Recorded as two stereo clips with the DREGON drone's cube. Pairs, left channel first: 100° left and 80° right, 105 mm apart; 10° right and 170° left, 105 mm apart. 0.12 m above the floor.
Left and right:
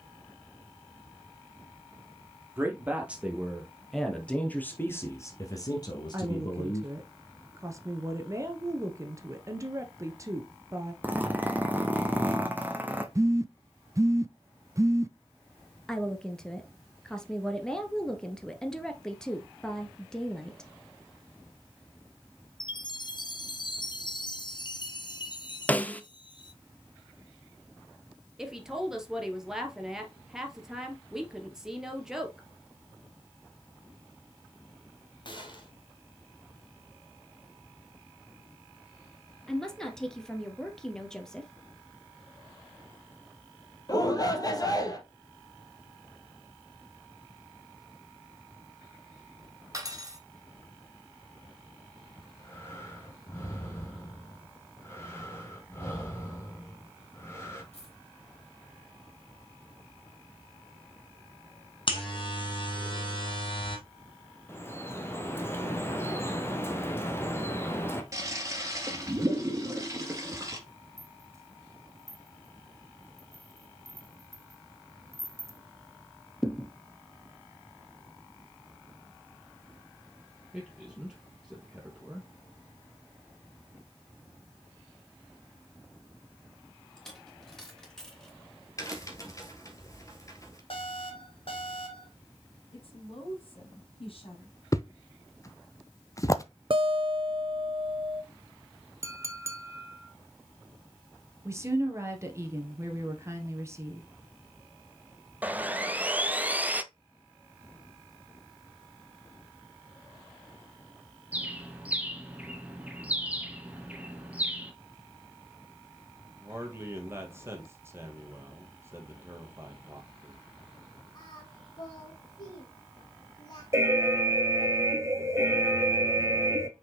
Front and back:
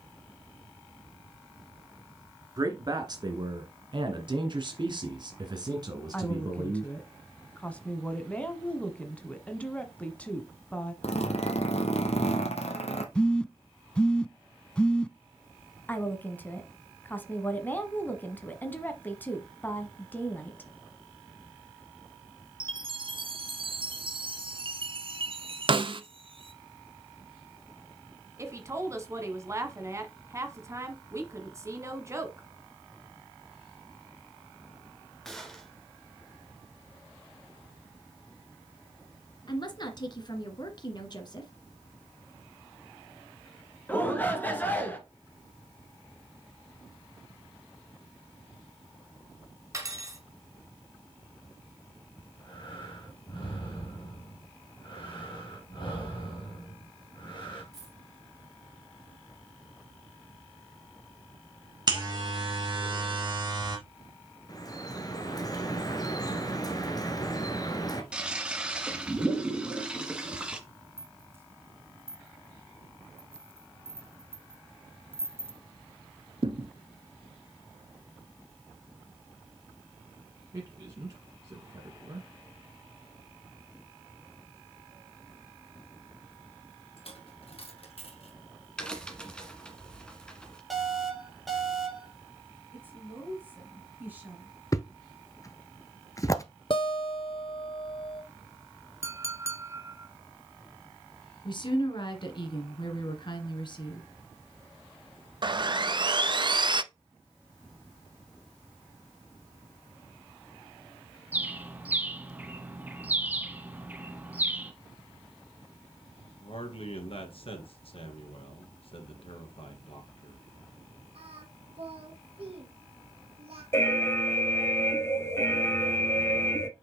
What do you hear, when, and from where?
2.6 s a man speaking: 145° right, 2 m; by 6.9 s 120° left, 2.5 m
6.1 s a woman speaking: 80° right, 1.2 m
11.0 s a zipper: 5° right, 1.2 m
13.2 s a phone buzzing: 85° right, 0.6 m
15.9 s a woman speaking: 30° left, 1.2 m
22.6 s a chime: 135° left, 0.6 m
25.7 s a snare drum: 170° left, 0.6 m
28.4 s a woman speaking: 160° right, 1.6 m
35.2 s a gunshot: 75° left, 1.9 m
39.5 s a woman speaking: 20° left, 1.7 m
43.9 s a shout: 60° left, 1.8 m
49.7 s cutlery clinking: 135° right, 2 m
52.2 s breathing: 35° left, 4 m
57.7 s a dropped coin: 115° left, 4 m
61.9 s a buzzer: 130° left, 2 m
64.5 s dripping: 35° left, 1.3 m
68.1 s a toilet flushing: 115° right, 1.9 m
71.0 s a rattle: 125° right, 0.7 m
76.4 s a thud: 175° right, 0.8 m
80.5 s a man speaking: 155° right, 2.0 m
87.0 s a dropped coin: 15° left, 2.5 m
88.8 s a crack: 65° left, 1.8 m
90.7 s an alarm: 80° left, 2.5 m
92.7 s a woman speaking: 100° left, 3.5 m
94.7 s a thud: 45° left, 0.7 m
96.7 s a guitar: 45° right, 1.3 m
99.0 s a clink: 135° right, 1.0 m
101.5 s a woman speaking: 25° right, 1.9 m
105.4 s sawing: 150° right, 0.5 m
111.3 s a bird: 135° right, 1.3 m
116.4 s a man speaking: 15° right, 2 m
121.2 s singing: 145° left, 2.5 m
123.7 s an alarm: 55° right, 1.3 m